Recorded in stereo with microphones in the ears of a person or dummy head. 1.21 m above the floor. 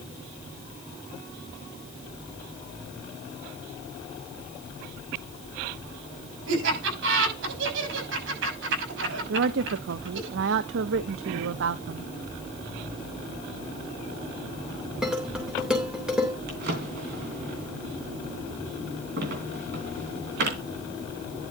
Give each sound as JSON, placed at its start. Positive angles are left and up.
{"t": 6.5, "sound": "laughter", "side_deg": -80, "distance_m": 6.5}
{"t": 9.3, "sound": "a woman speaking", "side_deg": -80, "distance_m": 0.6}
{"t": 15.0, "sound": "dishes clattering", "side_deg": -5, "distance_m": 3.0}
{"t": 16.5, "sound": "a drawer", "side_deg": -60, "distance_m": 2.5}